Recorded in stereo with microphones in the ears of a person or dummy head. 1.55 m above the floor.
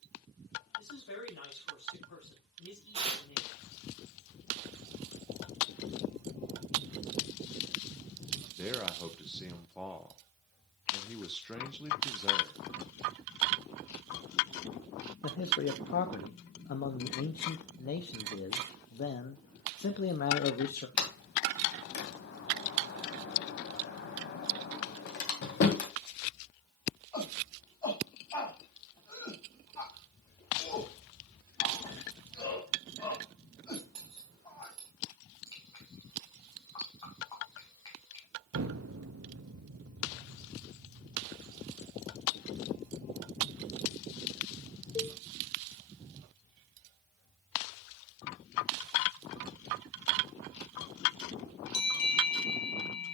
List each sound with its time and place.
0.8 s a man speaking: 75° left (ahead or behind), 5 m
2.9 s tearing paper: 30° right (ahead or behind), 2.5 m
8.6 s a man speaking: centre (ahead or behind), 0.9 m
15.2 s a man speaking: 55° left (ahead or behind), 0.9 m
21.0 s a sliding door: 55° left (ahead or behind), 2 m
27.1 s a shout: 25° left (ahead or behind), 7 m
33.7 s cutlery clinking: 35° right (ahead or behind), 5 m
35.5 s dripping: 25° left (ahead or behind), 5.5 m
38.5 s an explosion: 70° right (ahead or behind), 0.6 m
45.0 s a cowbell: 25° left (ahead or behind), 1.0 m
51.7 s a bell: 65° left (ahead or behind), 1.7 m